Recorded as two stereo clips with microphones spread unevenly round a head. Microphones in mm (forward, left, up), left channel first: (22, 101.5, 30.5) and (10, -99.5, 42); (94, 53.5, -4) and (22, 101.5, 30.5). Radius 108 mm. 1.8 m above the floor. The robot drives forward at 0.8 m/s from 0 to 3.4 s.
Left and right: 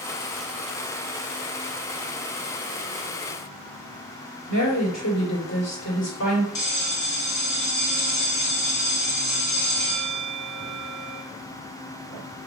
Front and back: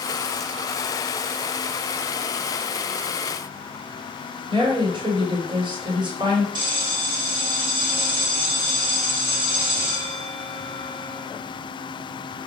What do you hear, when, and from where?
4.5 s a woman speaking: 120° left, 1.8 m
6.5 s a bell: 140° left, 2.5 m